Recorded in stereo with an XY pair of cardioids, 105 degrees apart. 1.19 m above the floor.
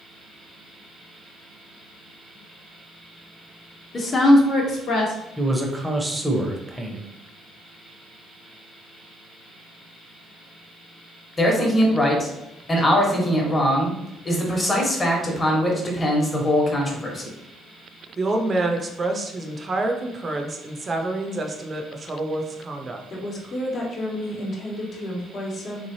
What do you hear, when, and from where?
3.9 s a woman speaking: 40° left, 1.0 m; by 5.1 s 70° left, 1.3 m
5.4 s a man speaking: 5° right, 0.8 m
11.4 s a man speaking: 30° left, 1.2 m
18.2 s a woman speaking: 30° right, 0.7 m
23.1 s a woman speaking: 50° left, 1.2 m